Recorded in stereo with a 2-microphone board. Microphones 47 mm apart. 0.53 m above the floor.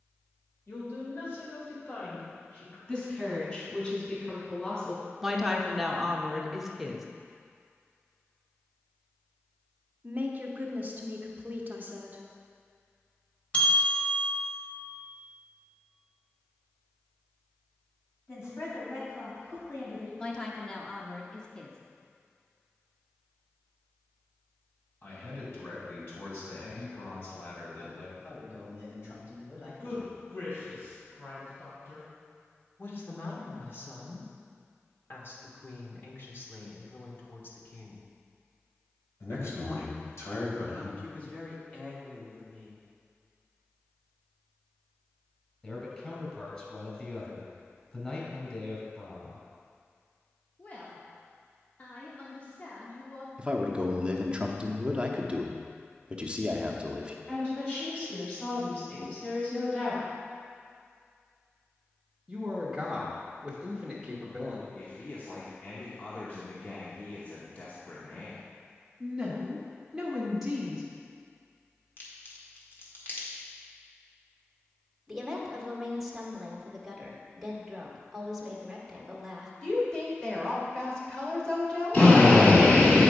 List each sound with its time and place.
0.7 s a woman speaking: 55° left (ahead or behind), 2.5 m; by 2.8 s 35° left (ahead or behind), 3 m
2.9 s a woman speaking: 25° left (ahead or behind), 3 m
5.2 s a woman speaking: 5° right (ahead or behind), 0.9 m
10.0 s a woman speaking: 40° right (ahead or behind), 0.9 m
13.5 s a bell: 30° left (ahead or behind), 1.5 m
18.3 s a woman speaking: 70° left (ahead or behind), 3 m
20.2 s a woman speaking: 20° left (ahead or behind), 0.8 m
25.0 s a man speaking: 55° left (ahead or behind), 3 m
28.2 s a man speaking: 60° left (ahead or behind), 3 m
29.8 s a man speaking: 60° left (ahead or behind), 3 m
32.8 s a woman speaking: 50° left (ahead or behind), 1.3 m
39.2 s a man speaking: 65° left (ahead or behind), 2 m
41.0 s a man speaking: 30° left (ahead or behind), 1.4 m
45.6 s a man speaking: 20° left (ahead or behind), 2 m
50.6 s a woman speaking: 35° left (ahead or behind), 1.0 m
53.4 s a man speaking: 20° right (ahead or behind), 0.7 m
57.3 s a woman speaking: 40° left (ahead or behind), 3 m
62.3 s a man speaking: 5° right (ahead or behind), 1.0 m
64.8 s a man speaking: 35° left (ahead or behind), 1.1 m
69.0 s a woman speaking: 10° right (ahead or behind), 1.1 m
72.0 s a crack: 50° left (ahead or behind), 1.6 m
75.1 s a woman speaking: centre (ahead or behind), 1.4 m
79.6 s a woman speaking: 20° left (ahead or behind), 2.0 m
81.9 s a drill: 40° left (ahead or behind), 2 m